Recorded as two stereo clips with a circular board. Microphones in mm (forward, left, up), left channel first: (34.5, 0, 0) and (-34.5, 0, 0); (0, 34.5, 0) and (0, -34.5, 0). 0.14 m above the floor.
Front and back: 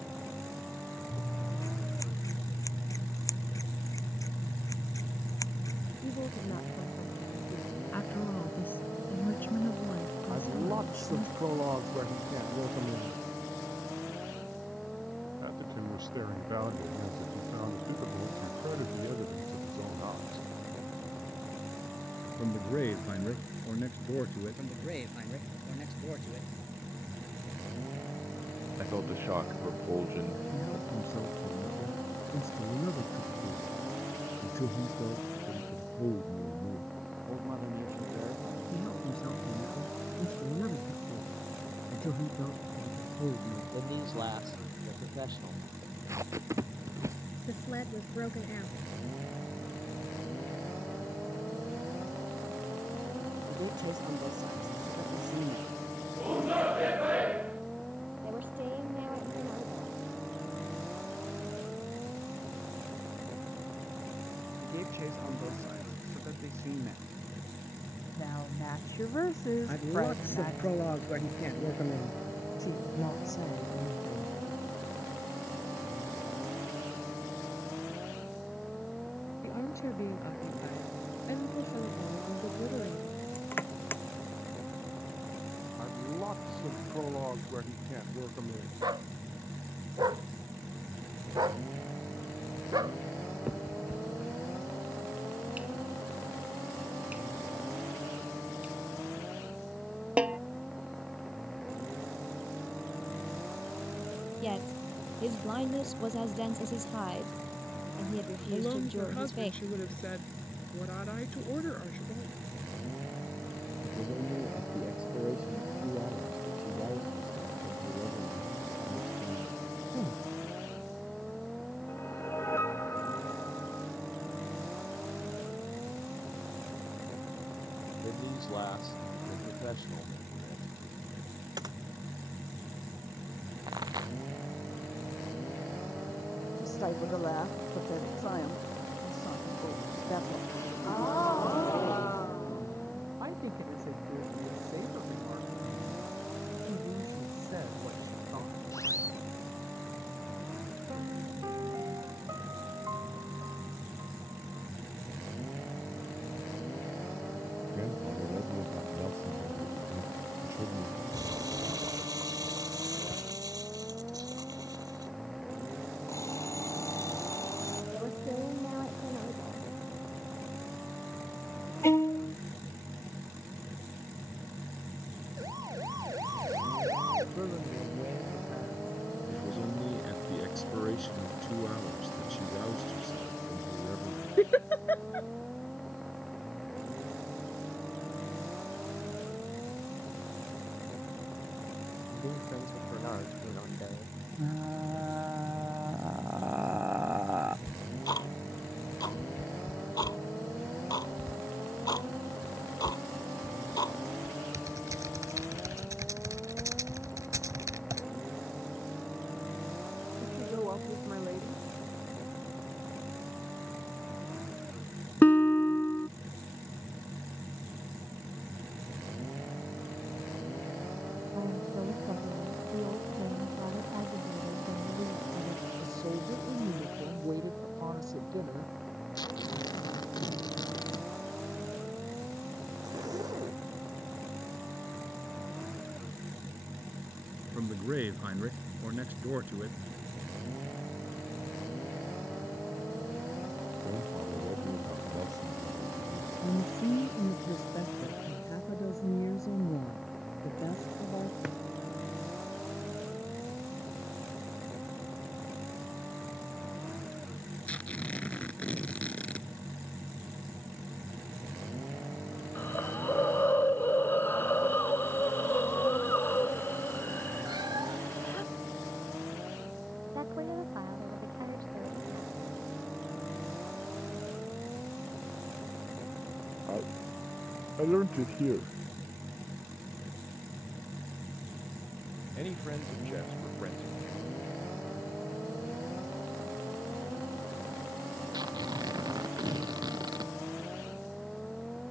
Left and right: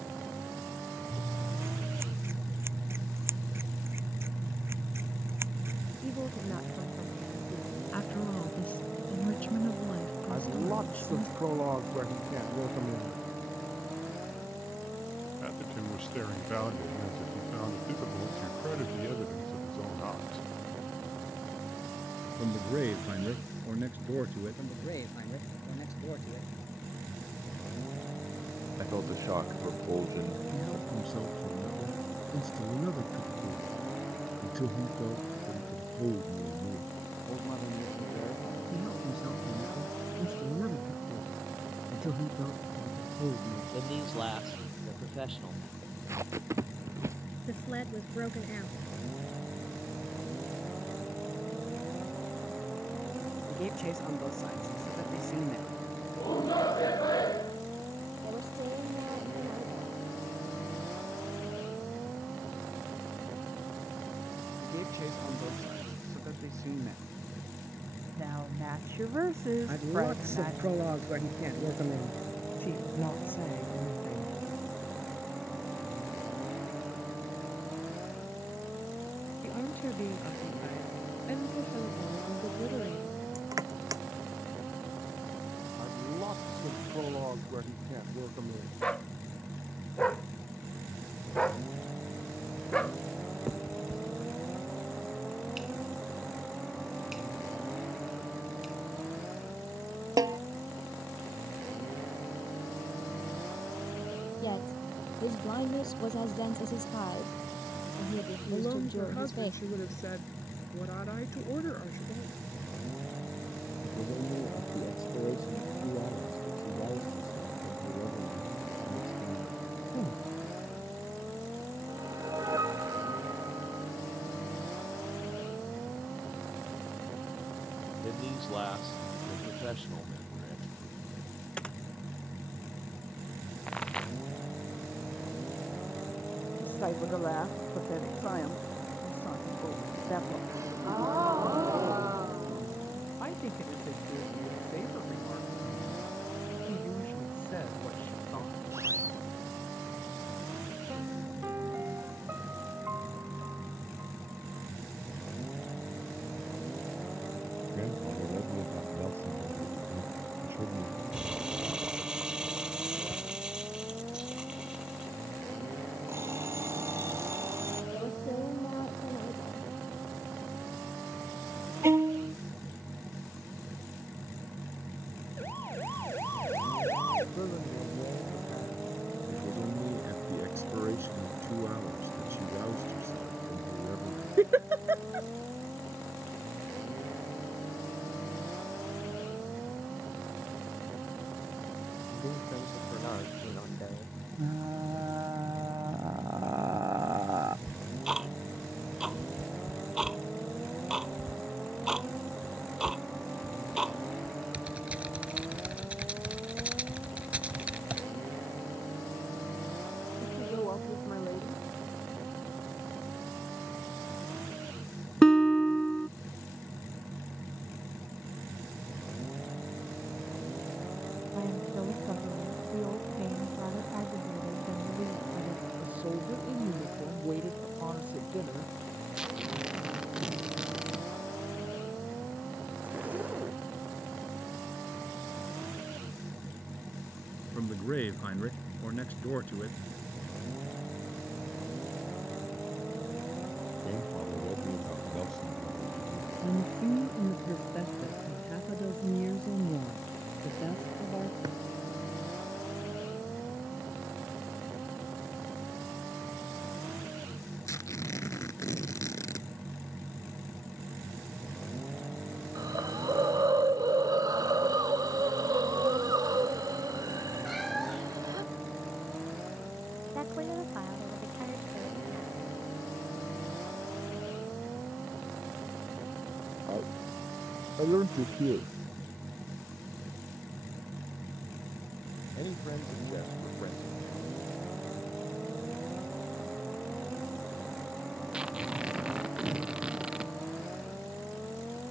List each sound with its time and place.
1.1 s scissors: 35° right
6.0 s a woman speaking: 5° right
7.9 s a woman speaking: 35° left
10.3 s a man speaking: 145° right
15.4 s a man speaking: 170° left
22.4 s a man speaking: 40° right
24.6 s a man speaking: 85° left
28.8 s a man speaking: 125° right
30.5 s a man speaking: 5° left
37.3 s a man speaking: 130° left
38.7 s a man speaking: 35° right
43.7 s a man speaking: 175° right
45.8 s tape being pulled: 135° right
47.5 s a woman speaking: 30° left
53.5 s a man speaking: 175° left
56.2 s a shout: 110° left
58.2 s a woman speaking: 115° right
64.6 s a man speaking: 130° right
68.2 s a woman speaking: 40° right
69.7 s a man speaking: 50° right
72.6 s a woman speaking: 30° left
79.4 s a woman speaking: 30° left
83.3 s crushing: 60° right
85.8 s a man speaking: 100° right
88.8 s a dog barking: 165° left
93.5 s a finger snap: 165° right
100.2 s a snare drum: 110° right
104.4 s a woman speaking: 95° left
108.5 s a woman speaking: 70° left
113.8 s a man speaking: 110° left
121.9 s a whoosh: 50° right
128.0 s a man speaking: 5° left
131.6 s typing on a keyboard: 165° left
133.7 s a pop: 165° left
136.6 s a woman speaking: 30° left
140.5 s a gasp: 45° right
143.2 s a woman speaking: 150° left
148.7 s a siren: 40° right
150.9 s a piano: 145° right
157.8 s a man speaking: 140° right
161.1 s crumpling: 165° right
166.1 s an alarm clock: 40° right
167.9 s a woman speaking: 95° left
171.8 s a violin: 45° right
175.4 s a siren: 145° left
177.3 s a man speaking: 120° left
179.3 s a man speaking: 85° right
184.4 s a giggle: 50° right
192.1 s a man speaking: 45° left
194.4 s frying: 120° right
197.7 s ticking: 10° right
204.5 s typing on a keyboard: 155° right
210.2 s a woman speaking: 120° left
215.2 s a guitar: 25° left
221.3 s a woman speaking: 160° right
225.8 s a woman speaking: 155° right
229.2 s tearing paper: 10° right
232.8 s a zipper: 155° right
237.6 s a man speaking: 140° left
243.8 s a man speaking: 170° left
246.4 s a woman speaking: 20° left
251.4 s a drawer: 100° right
257.7 s tearing paper: 65° left
262.6 s a hiss: 60° right
267.4 s a cat meowing: straight behind
270.1 s a woman speaking: 150° right
276.7 s a man speaking: 110° right
282.4 s a man speaking: 80° left
288.3 s tearing paper: 165° right